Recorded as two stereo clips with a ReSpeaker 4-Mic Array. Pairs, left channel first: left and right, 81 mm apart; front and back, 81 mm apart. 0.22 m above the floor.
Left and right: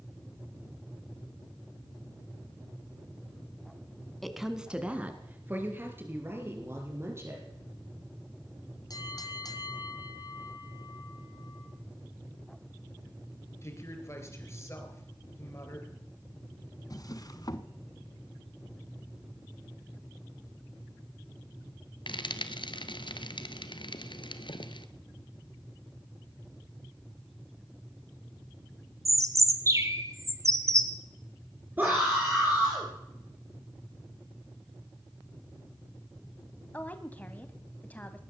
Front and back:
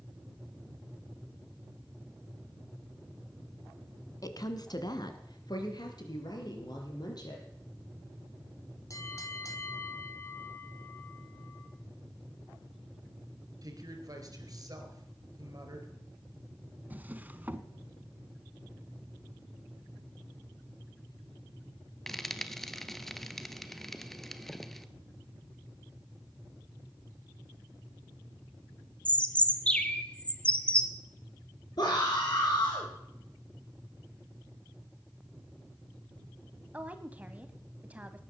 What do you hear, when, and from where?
4.2 s a woman speaking: straight ahead, 1.5 m; by 7.4 s 35° right, 5.5 m
8.9 s a bell: 50° left, 1.4 m
13.6 s a woman speaking: 140° left, 3.5 m
16.9 s a drawer: 115° left, 0.9 m
22.1 s frying: 85° left, 1.0 m
29.1 s a bird: 70° right, 1.4 m
31.8 s a scream: 25° right, 3.5 m
36.7 s a woman speaking: 135° left, 1.1 m